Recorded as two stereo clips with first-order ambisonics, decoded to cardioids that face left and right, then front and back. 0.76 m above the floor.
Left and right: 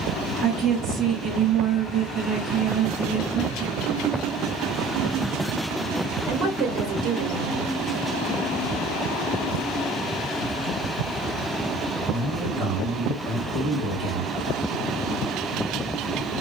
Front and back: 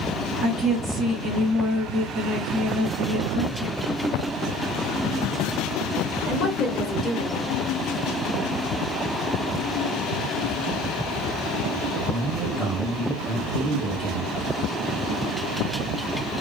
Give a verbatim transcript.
I can't see any more of it than I can see it. And what good does it do? When you're gone, you look like the window again.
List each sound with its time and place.
0.4 s a woman speaking: 125° right, 0.9 m
6.3 s a woman speaking: 95° right, 1.1 m
12.1 s a man speaking: 130° right, 1.3 m